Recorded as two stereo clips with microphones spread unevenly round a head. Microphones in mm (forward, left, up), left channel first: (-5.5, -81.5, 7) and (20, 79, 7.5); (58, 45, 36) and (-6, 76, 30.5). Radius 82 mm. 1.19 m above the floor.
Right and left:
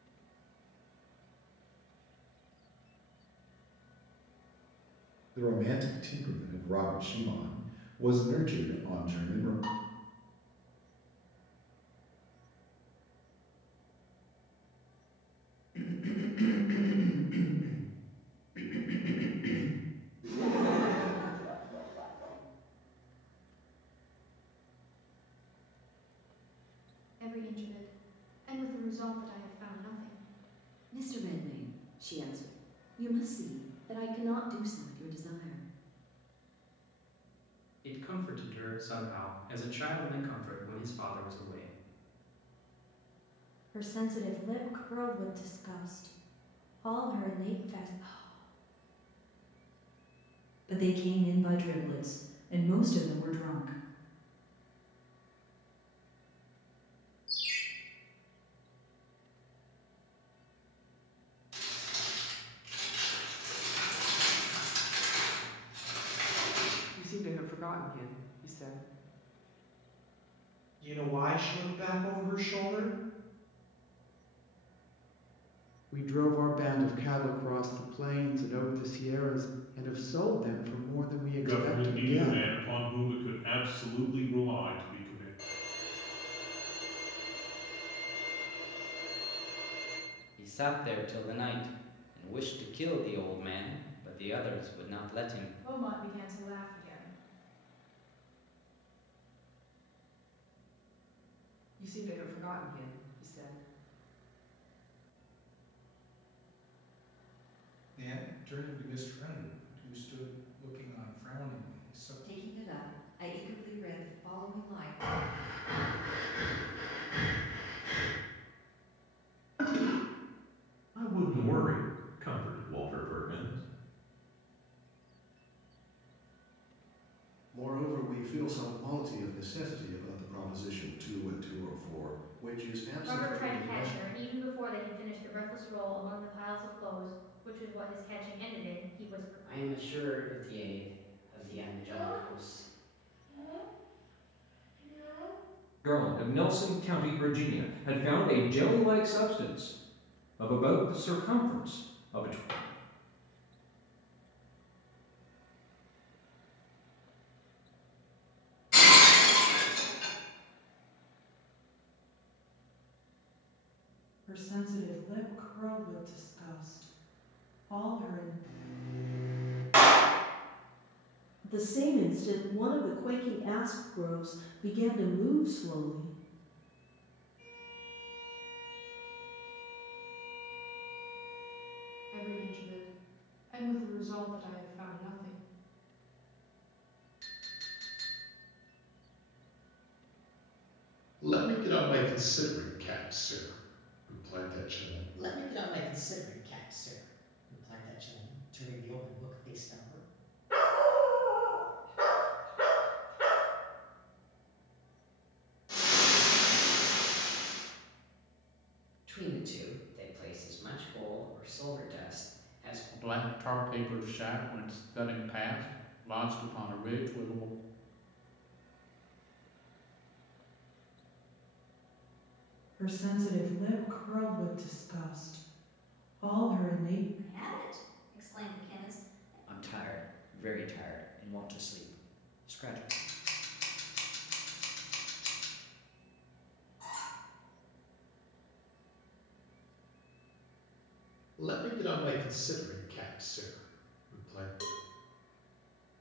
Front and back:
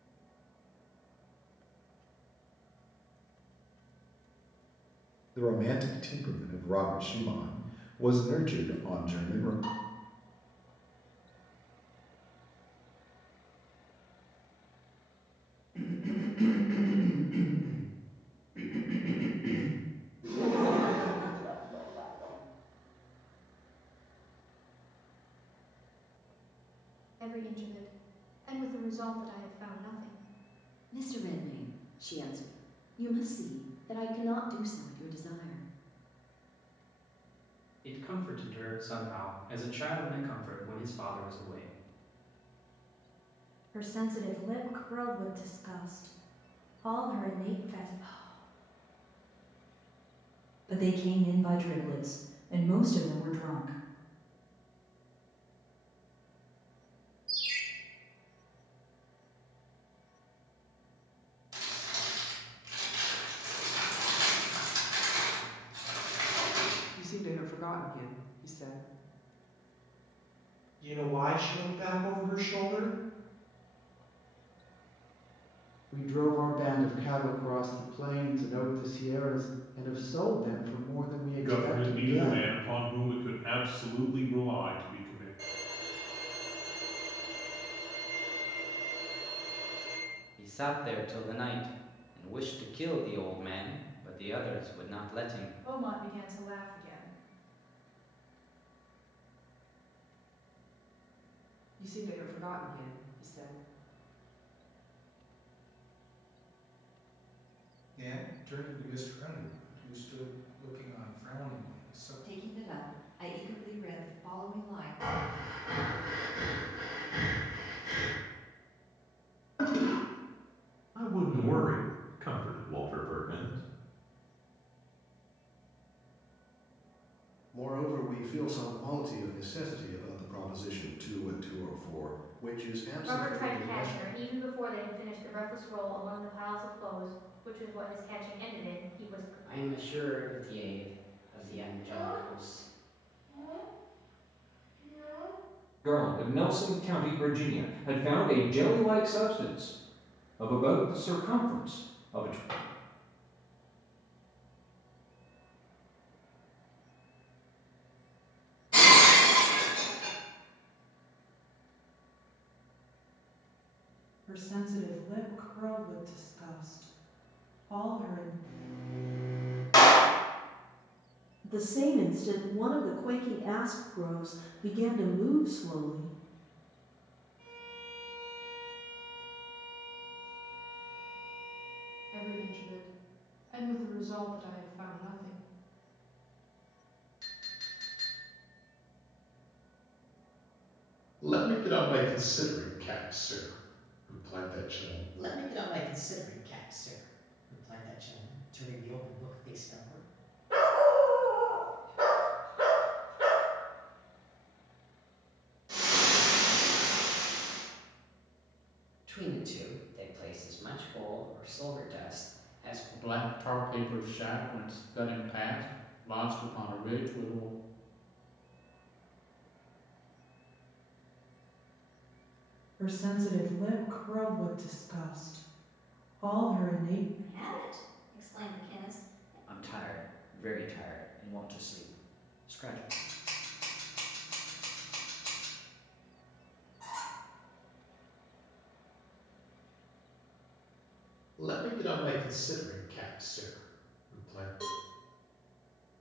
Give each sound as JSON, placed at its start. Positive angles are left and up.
{"t": 5.4, "sound": "a man speaking", "azimuth_deg": 50, "distance_m": 0.6}
{"t": 9.6, "sound": "dishes clattering", "azimuth_deg": 150, "distance_m": 1.7}
{"t": 15.8, "sound": "a cough", "azimuth_deg": -125, "distance_m": 0.7}
{"t": 20.2, "sound": "laughter", "azimuth_deg": 110, "distance_m": 0.9}
{"t": 27.2, "sound": "a woman speaking", "azimuth_deg": 120, "distance_m": 1.1}
{"t": 30.9, "sound": "a woman speaking", "azimuth_deg": 10, "distance_m": 0.6}
{"t": 37.8, "sound": "a man speaking", "azimuth_deg": -105, "distance_m": 1.0}
{"t": 43.7, "sound": "a woman speaking", "azimuth_deg": -155, "distance_m": 0.6}
{"t": 48.0, "sound": "whispering", "azimuth_deg": -175, "distance_m": 1.8}
{"t": 50.7, "sound": "a woman speaking", "azimuth_deg": -150, "distance_m": 1.0}
{"t": 57.3, "sound": "a ringtone", "azimuth_deg": -160, "distance_m": 1.1}
{"t": 61.5, "sound": "crumpling", "azimuth_deg": 135, "distance_m": 1.5}
{"t": 67.0, "sound": "a woman speaking", "azimuth_deg": -25, "distance_m": 0.5}
{"t": 70.8, "sound": "a man speaking", "azimuth_deg": 145, "distance_m": 1.4}
{"t": 75.9, "sound": "a woman speaking", "azimuth_deg": -60, "distance_m": 0.6}
{"t": 81.4, "sound": "a man speaking", "azimuth_deg": -160, "distance_m": 1.4}
{"t": 85.4, "sound": "a violin", "azimuth_deg": -165, "distance_m": 1.1}
{"t": 90.4, "sound": "a man speaking", "azimuth_deg": -105, "distance_m": 0.5}
{"t": 95.6, "sound": "a woman speaking", "azimuth_deg": 150, "distance_m": 1.1}
{"t": 101.8, "sound": "a woman speaking", "azimuth_deg": 125, "distance_m": 1.4}
{"t": 108.0, "sound": "a man speaking", "azimuth_deg": 130, "distance_m": 1.9}
{"t": 112.2, "sound": "a woman speaking", "azimuth_deg": -125, "distance_m": 0.9}
{"t": 115.0, "sound": "breathing", "azimuth_deg": -165, "distance_m": 0.6}
{"t": 119.6, "sound": "a toilet flushing", "azimuth_deg": -5, "distance_m": 0.9}
{"t": 121.0, "sound": "a man speaking", "azimuth_deg": 125, "distance_m": 0.9}
{"t": 127.5, "sound": "a man speaking", "azimuth_deg": 35, "distance_m": 0.8}
{"t": 133.1, "sound": "a woman speaking", "azimuth_deg": 145, "distance_m": 1.3}
{"t": 139.4, "sound": "a man speaking", "azimuth_deg": 170, "distance_m": 1.9}
{"t": 141.8, "sound": "a child speaking", "azimuth_deg": 130, "distance_m": 1.9}
{"t": 145.8, "sound": "a man speaking", "azimuth_deg": -120, "distance_m": 0.5}
{"t": 152.5, "sound": "a drawer", "azimuth_deg": -145, "distance_m": 1.2}
{"t": 158.7, "sound": "breaking glass", "azimuth_deg": -75, "distance_m": 1.0}
{"t": 164.3, "sound": "a woman speaking", "azimuth_deg": -160, "distance_m": 1.5}
{"t": 168.4, "sound": "a microwave", "azimuth_deg": -80, "distance_m": 0.8}
{"t": 169.7, "sound": "a clap", "azimuth_deg": 5, "distance_m": 0.6}
{"t": 171.4, "sound": "a woman speaking", "azimuth_deg": -150, "distance_m": 0.5}
{"t": 177.4, "sound": "a violin", "azimuth_deg": -115, "distance_m": 1.4}
{"t": 182.1, "sound": "a woman speaking", "azimuth_deg": 180, "distance_m": 1.5}
{"t": 187.2, "sound": "a clink", "azimuth_deg": 135, "distance_m": 1.3}
{"t": 191.2, "sound": "a man speaking", "azimuth_deg": -85, "distance_m": 1.1}
{"t": 195.2, "sound": "a man speaking", "azimuth_deg": -160, "distance_m": 1.5}
{"t": 200.5, "sound": "a dog barking", "azimuth_deg": -175, "distance_m": 1.1}
{"t": 205.7, "sound": "frying", "azimuth_deg": -165, "distance_m": 0.6}
{"t": 209.1, "sound": "a man speaking", "azimuth_deg": 145, "distance_m": 1.7}
{"t": 212.9, "sound": "a man speaking", "azimuth_deg": -15, "distance_m": 0.7}
{"t": 222.8, "sound": "a woman speaking", "azimuth_deg": -140, "distance_m": 1.1}
{"t": 227.2, "sound": "a woman speaking", "azimuth_deg": 170, "distance_m": 1.9}
{"t": 229.5, "sound": "a man speaking", "azimuth_deg": -90, "distance_m": 0.5}
{"t": 232.9, "sound": "scissors", "azimuth_deg": -100, "distance_m": 0.6}
{"t": 236.8, "sound": "a squeak", "azimuth_deg": -105, "distance_m": 0.8}
{"t": 241.4, "sound": "a man speaking", "azimuth_deg": -45, "distance_m": 0.6}
{"t": 244.6, "sound": "a cowbell", "azimuth_deg": -110, "distance_m": 0.6}